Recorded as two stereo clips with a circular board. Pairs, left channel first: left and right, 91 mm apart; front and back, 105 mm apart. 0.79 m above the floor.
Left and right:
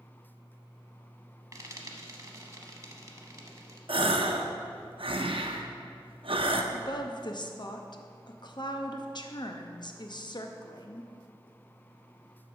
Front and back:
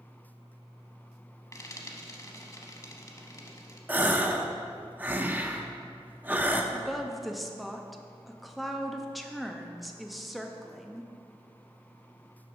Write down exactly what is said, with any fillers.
Above the spot, a cloud of terns is circling.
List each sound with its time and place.
1.5 s frying: 45° right, 0.9 m
3.9 s a gasp: 105° right, 0.5 m
6.7 s a woman speaking: 90° left, 0.6 m